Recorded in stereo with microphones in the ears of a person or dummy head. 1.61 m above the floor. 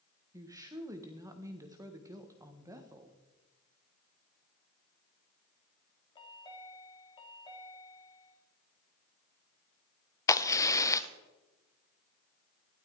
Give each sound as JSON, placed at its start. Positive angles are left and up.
{"t": 0.3, "sound": "a woman speaking", "side_deg": -20, "distance_m": 1.6}
{"t": 6.2, "sound": "a chime", "side_deg": 30, "distance_m": 2.5}
{"t": 10.3, "sound": "a crack", "side_deg": 20, "distance_m": 0.7}